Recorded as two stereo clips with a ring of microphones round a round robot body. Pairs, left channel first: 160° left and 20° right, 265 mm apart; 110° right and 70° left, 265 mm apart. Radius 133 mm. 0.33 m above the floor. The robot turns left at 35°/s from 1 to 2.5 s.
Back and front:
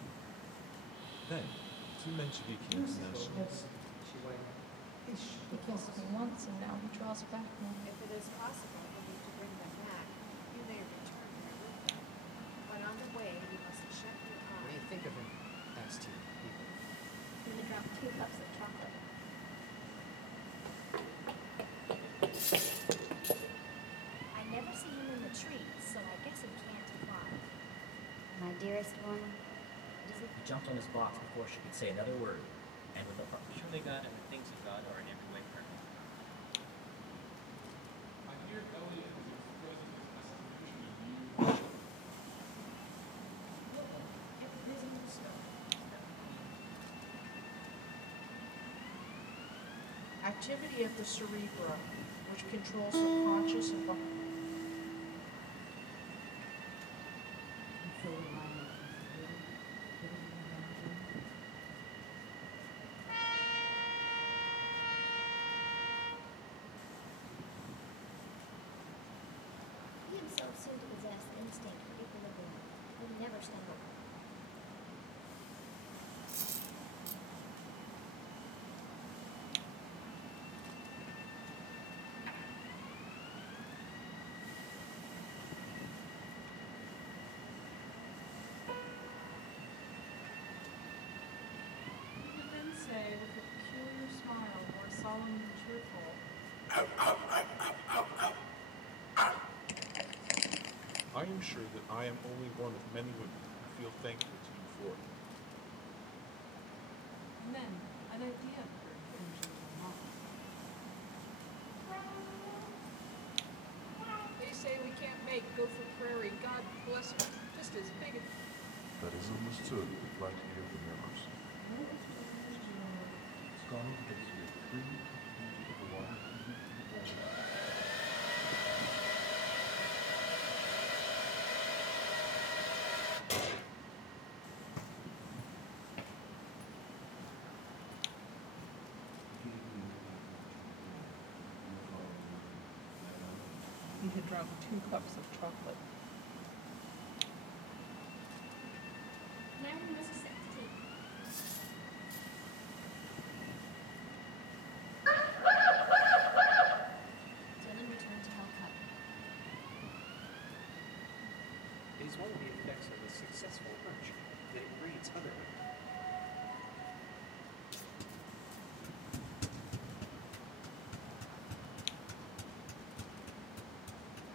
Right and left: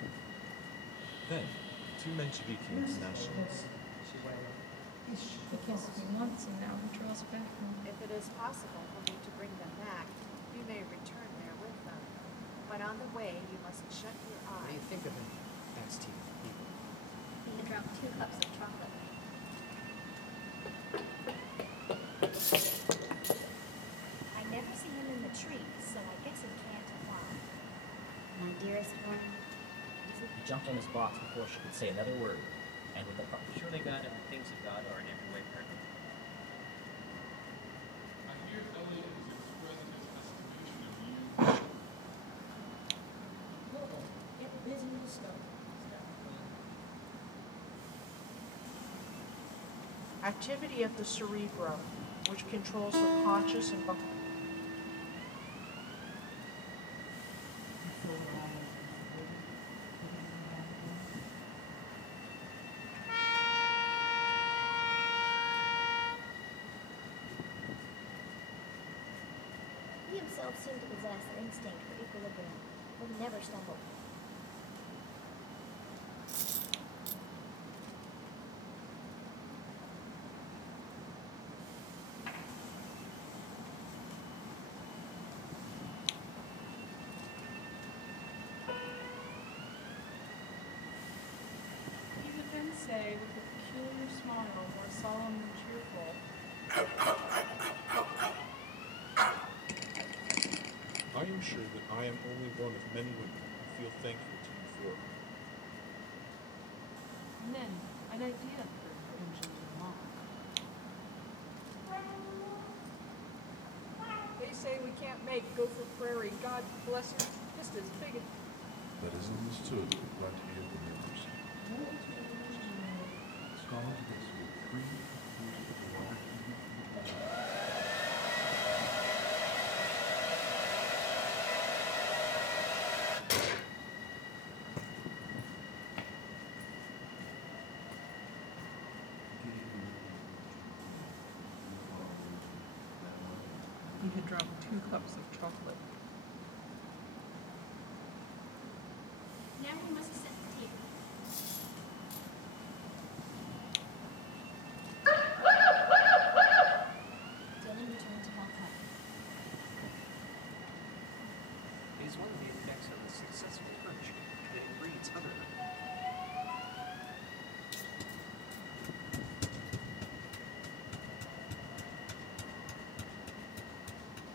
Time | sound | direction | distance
1.2 | a man speaking | 135° right | 0.9 m
2.7 | a man speaking | 115° right | 6 m
5.5 | a woman speaking | 40° left | 1.6 m
7.8 | a woman speaking | 160° left | 1.1 m
14.6 | a man speaking | 115° right | 1.0 m
17.4 | a woman speaking | 90° right | 4.5 m
20.6 | running footsteps | 40° right | 1.9 m
22.3 | a dropped coin | 175° left | 6 m
24.3 | a woman speaking | 20° left | 1.6 m
28.4 | a woman speaking | 70° left | 1.0 m
30.4 | a man speaking | 125° left | 1.1 m
33.5 | a man speaking | 60° right | 1.8 m
38.3 | a man speaking | 105° right | 9 m
41.4 | a thud | 90° left | 0.6 m
43.7 | a man speaking | 175° left | 4.5 m
50.2 | a woman speaking | 165° left | 1.4 m
52.9 | a guitar | 80° left | 1.1 m
57.8 | a woman speaking | 110° right | 5.5 m
63.1 | a trumpet | 145° right | 1.3 m
70.1 | a woman speaking | 165° left | 1.0 m
76.3 | a dropped coin | 55° left | 0.8 m
82.3 | a clap | 150° right | 9.5 m
88.7 | a piano | 85° right | 1.4 m
92.2 | a woman speaking | 170° right | 2.5 m
96.7 | a dog barking | 125° left | 1.7 m
99.7 | crushing | 170° left | 0.5 m
101.1 | a man speaking | 60° left | 0.9 m
107.4 | a woman speaking | 155° left | 2.5 m
109.4 | a finger snap | 20° left | 1.8 m
111.9 | a cat meowing | 120° right | 9 m
114.4 | a woman speaking | 5° right | 1.3 m
117.2 | a whoosh | 25° left | 1.0 m
119.0 | a man speaking | 45° left | 1.7 m
121.6 | a woman speaking | 170° right | 6 m
123.6 | a man speaking | 120° right | 4.5 m
127.0 | a hair dryer | 170° left | 1.5 m
133.3 | a gunshot | 145° right | 0.5 m
134.8 | footsteps | straight behind | 0.7 m
139.3 | a man speaking | 120° right | 8.5 m
144.0 | a woman speaking | 35° left | 1.3 m
149.6 | a woman speaking | 105° right | 3.5 m
151.2 | a dropped coin | 130° right | 8 m
155.1 | a scream | 155° right | 3.5 m
157.6 | a woman speaking | 135° left | 2.0 m
162.0 | a man speaking | 100° left | 3 m
165.6 | a violin | 140° right | 10 m
167.7 | tape being pulled | 165° right | 3 m